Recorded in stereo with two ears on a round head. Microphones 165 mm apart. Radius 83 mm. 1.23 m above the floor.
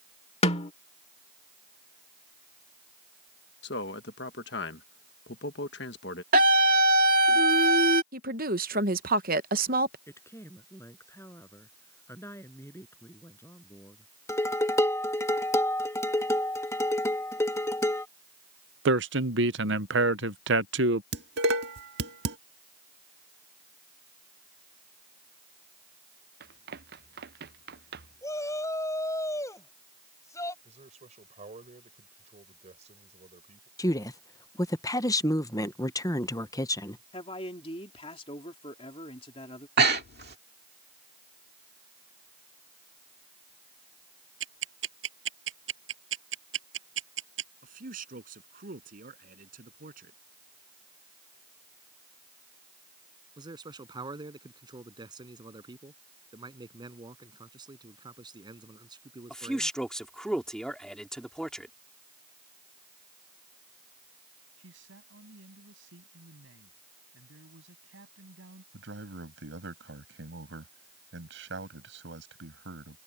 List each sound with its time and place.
0.4 s a snare drum: 35° left (ahead or behind)
3.6 s a man speaking: 65° left (ahead or behind)
6.3 s a scream: 50° right (ahead or behind)
8.1 s a woman speaking: 50° right (ahead or behind)
10.1 s a woman speaking: 15° left (ahead or behind)
14.3 s dishes clattering: 15° left (ahead or behind)
18.9 s a man speaking: 70° right (ahead or behind)
21.1 s dishes clattering: 60° right (ahead or behind)
26.4 s running footsteps: 60° right (ahead or behind)
28.2 s a shout: 15° left (ahead or behind)
30.6 s a man speaking: 35° right (ahead or behind)
33.8 s a woman speaking: 20° left (ahead or behind)
37.1 s a man speaking: 30° left (ahead or behind)
39.8 s breathing: 55° right (ahead or behind)
44.4 s ticking: 75° right (ahead or behind)
47.6 s a man speaking: 45° right (ahead or behind)
53.4 s a man speaking: 25° right (ahead or behind)
59.3 s a man speaking: 5° left (ahead or behind)
64.6 s a man speaking: 75° right (ahead or behind)
68.7 s a man speaking: 65° right (ahead or behind)